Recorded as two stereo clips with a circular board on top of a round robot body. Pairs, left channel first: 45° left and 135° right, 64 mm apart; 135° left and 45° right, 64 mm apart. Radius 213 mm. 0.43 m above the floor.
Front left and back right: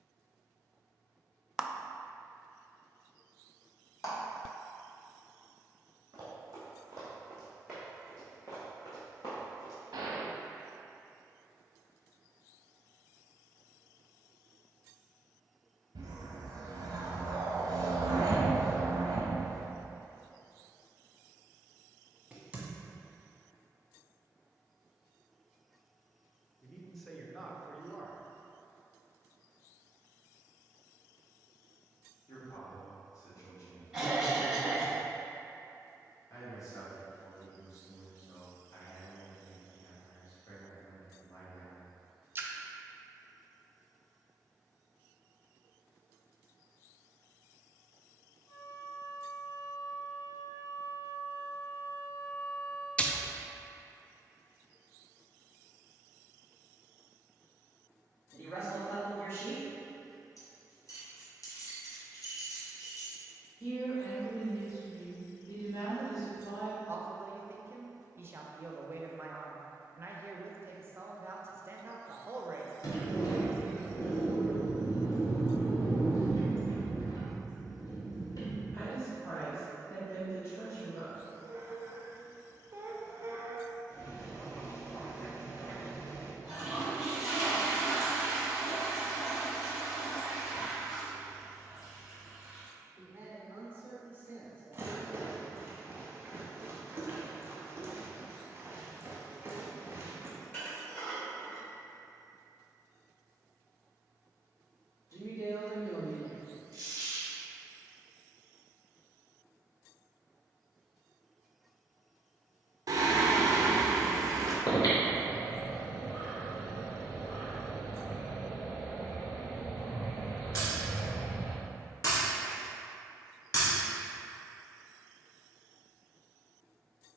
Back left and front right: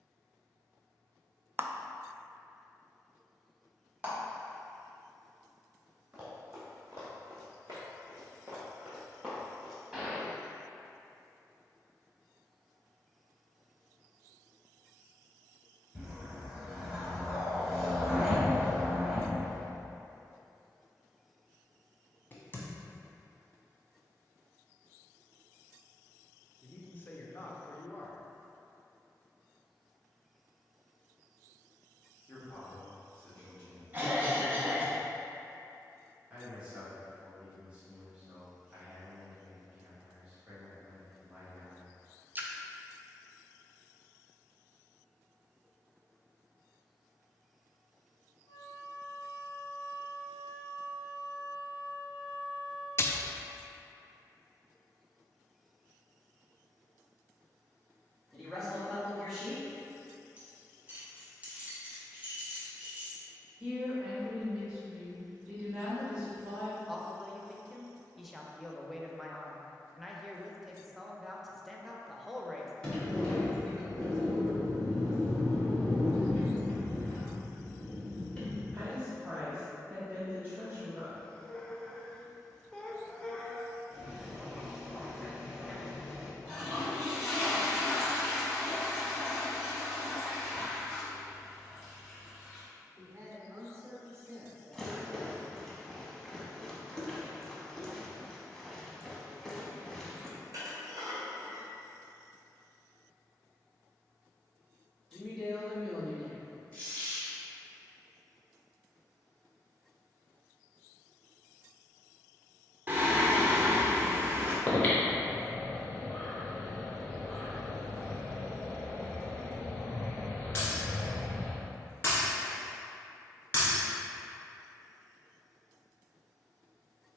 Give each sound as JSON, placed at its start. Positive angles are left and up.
{"t": 1.6, "sound": "a clap", "azimuth_deg": -60, "distance_m": 0.6}
{"t": 4.0, "sound": "a clap", "azimuth_deg": 15, "distance_m": 1.6}
{"t": 6.1, "sound": "running footsteps", "azimuth_deg": -105, "distance_m": 1.2}
{"t": 9.9, "sound": "a gunshot", "azimuth_deg": -125, "distance_m": 0.8}
{"t": 15.9, "sound": "a whoosh", "azimuth_deg": -125, "distance_m": 0.7}
{"t": 22.3, "sound": "a crack", "azimuth_deg": 160, "distance_m": 1.3}
{"t": 26.6, "sound": "a man speaking", "azimuth_deg": 130, "distance_m": 0.9}
{"t": 32.3, "sound": "a man speaking", "azimuth_deg": 65, "distance_m": 1.7}
{"t": 33.9, "sound": "a cough", "azimuth_deg": -65, "distance_m": 1.1}
{"t": 36.3, "sound": "a man speaking", "azimuth_deg": 25, "distance_m": 1.6}
{"t": 42.4, "sound": "a splash", "azimuth_deg": -95, "distance_m": 0.7}
{"t": 48.5, "sound": "a flute", "azimuth_deg": 115, "distance_m": 1.1}
{"t": 53.0, "sound": "a splash", "azimuth_deg": 110, "distance_m": 0.6}
{"t": 58.3, "sound": "a man speaking", "azimuth_deg": 45, "distance_m": 1.5}
{"t": 60.4, "sound": "keys jangling", "azimuth_deg": 25, "distance_m": 1.5}
{"t": 63.6, "sound": "a woman speaking", "azimuth_deg": 30, "distance_m": 1.9}
{"t": 66.9, "sound": "a man speaking", "azimuth_deg": -130, "distance_m": 0.9}
{"t": 72.8, "sound": "a sliding door", "azimuth_deg": 60, "distance_m": 1.3}
{"t": 78.7, "sound": "a woman speaking", "azimuth_deg": 5, "distance_m": 1.3}
{"t": 81.2, "sound": "a squeak", "azimuth_deg": -150, "distance_m": 0.8}
{"t": 83.9, "sound": "boiling", "azimuth_deg": 35, "distance_m": 1.6}
{"t": 86.4, "sound": "a toilet flushing", "azimuth_deg": 60, "distance_m": 1.9}
{"t": 93.0, "sound": "a woman speaking", "azimuth_deg": -85, "distance_m": 1.2}
{"t": 94.7, "sound": "a rattle", "azimuth_deg": -140, "distance_m": 1.3}
{"t": 100.4, "sound": "dishes clattering", "azimuth_deg": -20, "distance_m": 1.5}
{"t": 105.1, "sound": "a woman speaking", "azimuth_deg": 50, "distance_m": 1.5}
{"t": 106.7, "sound": "a dropped coin", "azimuth_deg": -155, "distance_m": 0.6}
{"t": 112.9, "sound": "singing", "azimuth_deg": -105, "distance_m": 0.6}
{"t": 114.7, "sound": "breathing", "azimuth_deg": 70, "distance_m": 0.7}
{"t": 120.5, "sound": "breaking glass", "azimuth_deg": 80, "distance_m": 1.2}